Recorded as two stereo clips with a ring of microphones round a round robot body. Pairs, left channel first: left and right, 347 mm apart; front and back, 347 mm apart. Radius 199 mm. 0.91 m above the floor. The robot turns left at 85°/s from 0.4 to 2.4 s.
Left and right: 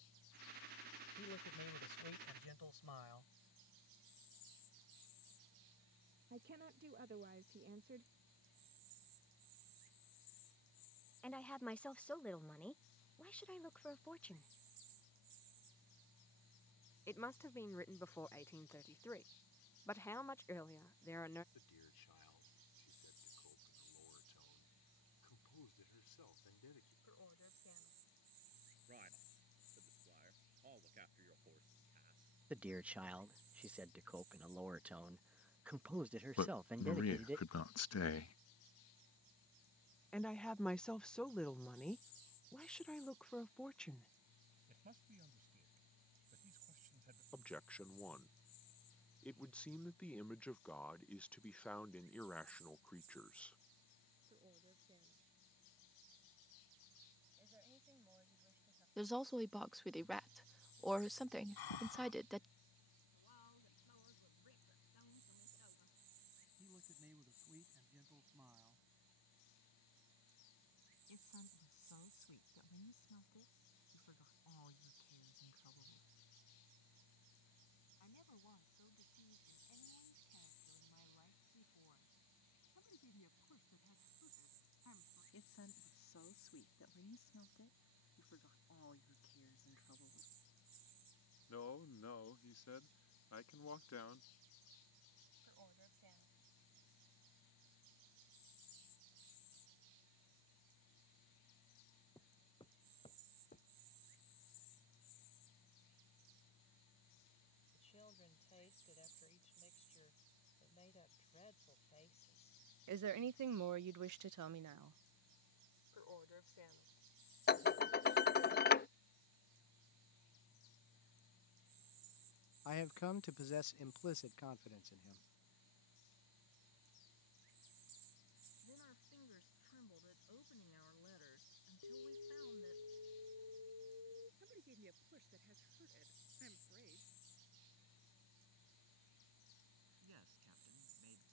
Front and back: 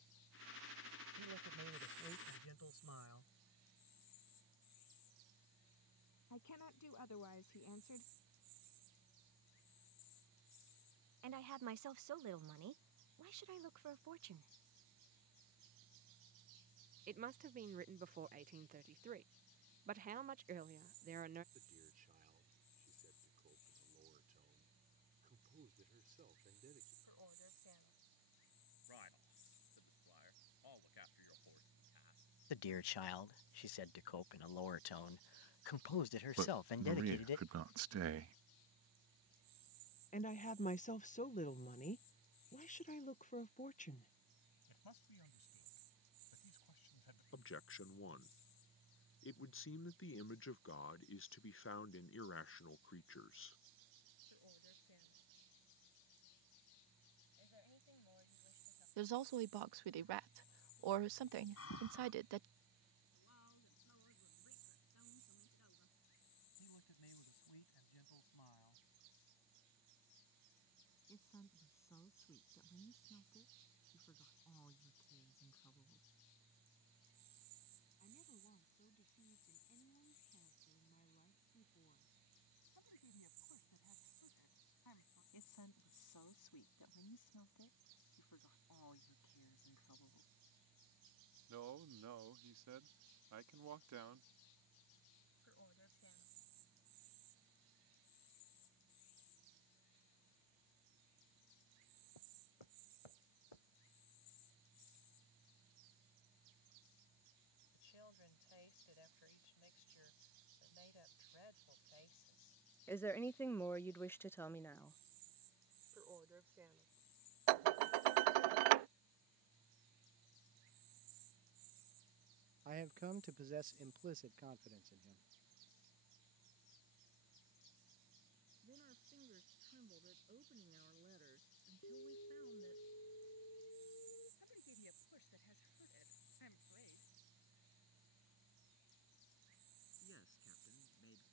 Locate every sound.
1.2 s a man speaking: 160° left; by 3.3 s 55° left
6.3 s a woman speaking: 30° right
11.2 s a woman speaking: 175° left
17.1 s a woman speaking: 165° left
21.5 s a man speaking: 110° left
27.0 s a woman speaking: 35° left
28.9 s a man speaking: 20° right
32.5 s a man speaking: 5° right
36.4 s a man speaking: 135° left
40.1 s a woman speaking: 5° left
44.7 s a man speaking: 20° right
47.3 s a man speaking: 5° left
54.3 s a woman speaking: 10° right
57.4 s a woman speaking: 5° right
59.0 s a woman speaking: straight behind
61.6 s breathing: 55° left
63.1 s a woman speaking: 55° left
66.6 s a man speaking: 5° right
71.1 s a woman speaking: 85° left
78.0 s a woman speaking: 75° left
82.8 s a woman speaking: 35° left
85.3 s a woman speaking: 35° left
91.5 s a man speaking: 135° left
95.4 s a woman speaking: 50° right
102.2 s footsteps: 5° left; by 103.7 s 20° left
107.7 s a woman speaking: 15° left
112.9 s a woman speaking: 80° right
115.9 s a woman speaking: 95° left
117.5 s dishes clattering: 155° left
122.7 s a man speaking: 115° left
128.6 s a woman speaking: 110° left
131.8 s an alarm: 60° left
134.4 s a woman speaking: 25° right
140.0 s a man speaking: 55° right